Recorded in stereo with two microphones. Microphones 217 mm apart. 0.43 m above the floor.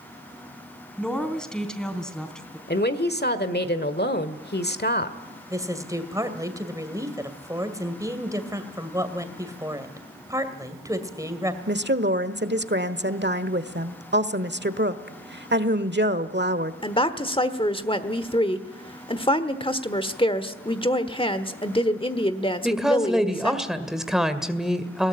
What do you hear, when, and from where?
1.0 s a woman speaking: 5° left (ahead or behind), 3 m
2.7 s a woman speaking: 50° left (ahead or behind), 1.4 m
5.5 s a woman speaking: 15° right (ahead or behind), 2.5 m
11.7 s a woman speaking: 55° right (ahead or behind), 1.2 m
16.8 s a woman speaking: 25° left (ahead or behind), 1.2 m
22.6 s a woman speaking: centre (ahead or behind), 1.8 m